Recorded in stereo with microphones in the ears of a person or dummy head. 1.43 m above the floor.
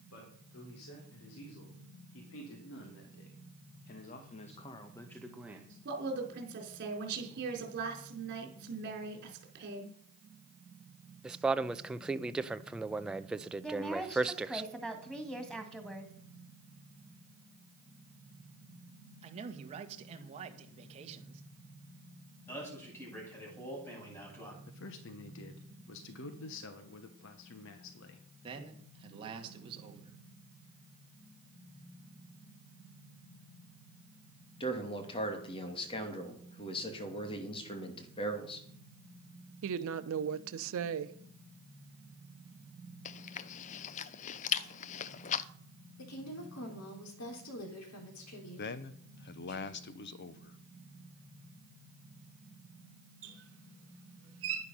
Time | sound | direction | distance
0.1 | a man speaking | 85° left | 4 m
5.8 | a woman speaking | 55° right (ahead or behind) | 4.5 m
11.2 | a man speaking | 5° right (ahead or behind) | 0.6 m
13.6 | a woman speaking | 5° left (ahead or behind) | 2.0 m
19.2 | a man speaking | 35° right (ahead or behind) | 1.6 m
22.5 | a man speaking | 15° left (ahead or behind) | 10 m
24.7 | a man speaking | 65° left (ahead or behind) | 1.2 m
28.4 | a man speaking | 25° right (ahead or behind) | 2.0 m
34.6 | a man speaking | 30° left (ahead or behind) | 2.5 m
39.6 | a woman speaking | 75° right (ahead or behind) | 0.8 m
43.0 | chewing | 40° left (ahead or behind) | 0.5 m
46.0 | a woman speaking | 85° left | 3 m
48.6 | a man speaking | 60° left (ahead or behind) | 0.7 m
53.2 | a squeak | 70° right (ahead or behind) | 2.5 m